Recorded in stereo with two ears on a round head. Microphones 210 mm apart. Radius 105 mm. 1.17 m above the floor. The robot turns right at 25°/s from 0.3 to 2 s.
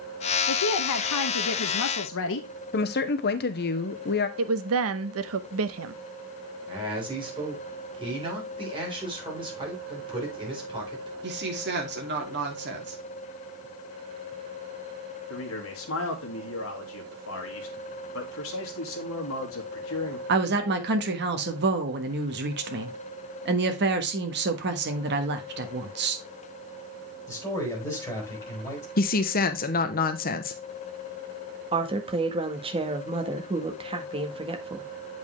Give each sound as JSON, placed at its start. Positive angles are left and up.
{"t": 0.5, "sound": "a woman speaking", "azimuth_deg": 80, "distance_m": 0.9}
{"t": 2.7, "sound": "a woman speaking", "side_deg": 45, "distance_m": 0.8}
{"t": 4.4, "sound": "a woman speaking", "side_deg": -65, "distance_m": 0.9}
{"t": 6.7, "sound": "a man speaking", "side_deg": -25, "distance_m": 4.0}
{"t": 11.2, "sound": "a woman speaking", "side_deg": -50, "distance_m": 2.5}
{"t": 15.3, "sound": "a man speaking", "side_deg": 65, "distance_m": 2.5}
{"t": 20.3, "sound": "a woman speaking", "side_deg": -50, "distance_m": 1.4}
{"t": 27.3, "sound": "a man speaking", "side_deg": 10, "distance_m": 4.0}
{"t": 29.0, "sound": "a woman speaking", "side_deg": 40, "distance_m": 0.8}
{"t": 31.7, "sound": "a woman speaking", "side_deg": -25, "distance_m": 1.5}